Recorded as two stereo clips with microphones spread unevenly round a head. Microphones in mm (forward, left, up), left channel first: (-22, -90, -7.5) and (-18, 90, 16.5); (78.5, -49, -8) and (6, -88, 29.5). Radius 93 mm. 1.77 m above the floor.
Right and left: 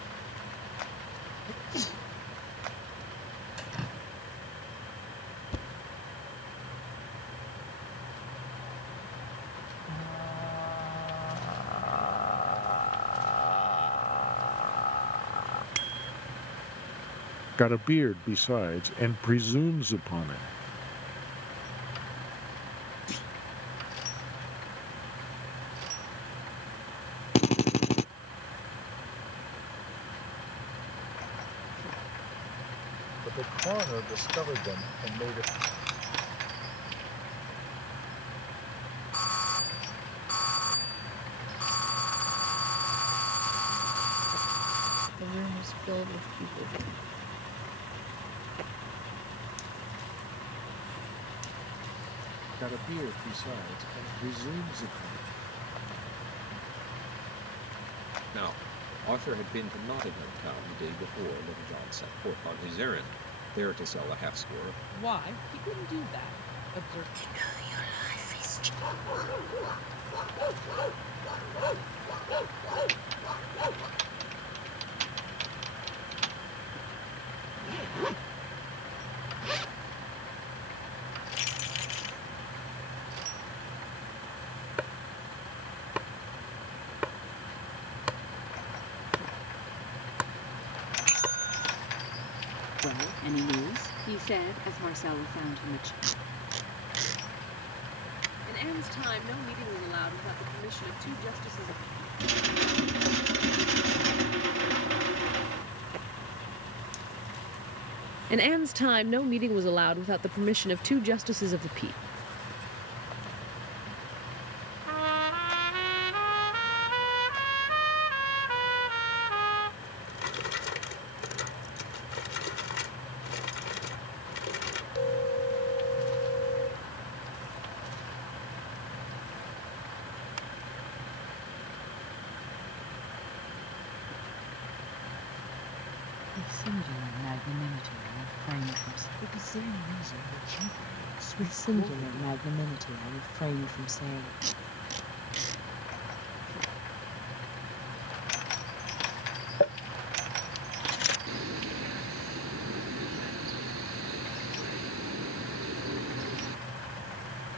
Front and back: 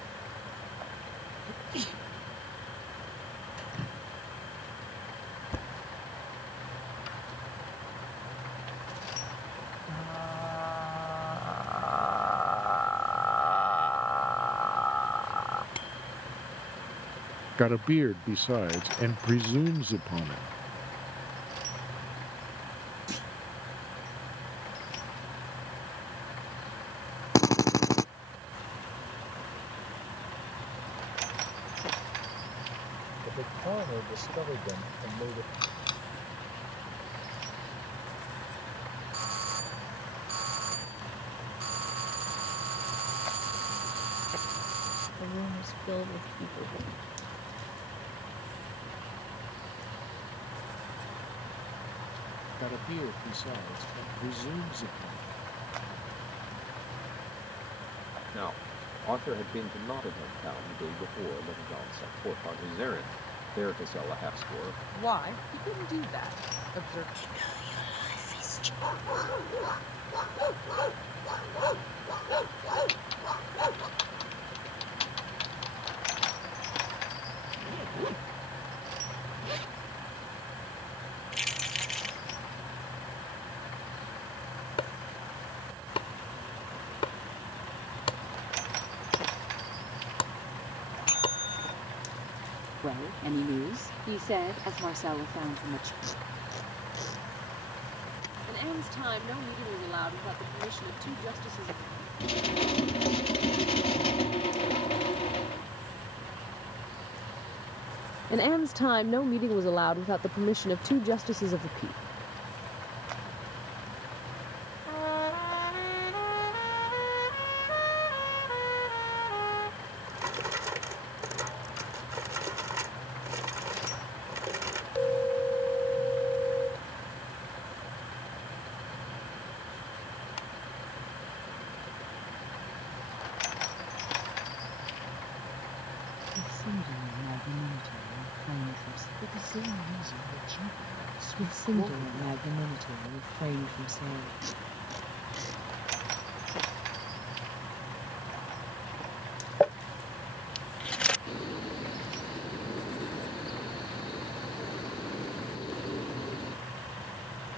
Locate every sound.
1.5 s a sneeze: 165° right
3.6 s dripping: 165° left
5.5 s a thud: 55° right
9.9 s frying: 75° right
15.8 s a bicycle bell: 95° left
17.6 s a man speaking: 175° right
23.1 s a clunk: 115° right
27.4 s a drill: 30° right
33.2 s a man speaking: 170° left
35.5 s a camera shutter: straight ahead
39.1 s a doorbell: 175° right
45.2 s a woman speaking: 50° left
46.8 s a thud: 160° left
52.6 s a man speaking: 25° left
58.3 s a man speaking: 125° left
64.9 s a woman speaking: 30° right
67.2 s whispering: 45° left
68.8 s a dog barking: 20° right
72.9 s typing on a keyboard: 35° left
77.5 s a zipper: 175° left
81.3 s keys jangling: 70° right
84.8 s chopping: 10° left
91.1 s a bell: 95° left
92.8 s a woman speaking: 115° right
96.0 s tape being pulled: 100° left
98.5 s a woman speaking: 130° right
102.2 s dishes clattering: 90° left
108.3 s a woman speaking: 105° left
114.9 s a trumpet: 95° left
119.8 s a drawer: 115° right
125.0 s a phone ringing: 50° right
130.4 s crushing: 50° left
136.3 s a woman speaking: 170° left
139.2 s a man speaking: 130° right
141.4 s a woman speaking: 160° right
144.4 s tape being pulled: 140° left
149.6 s crumpling: 65° right
151.3 s a bird: 90° left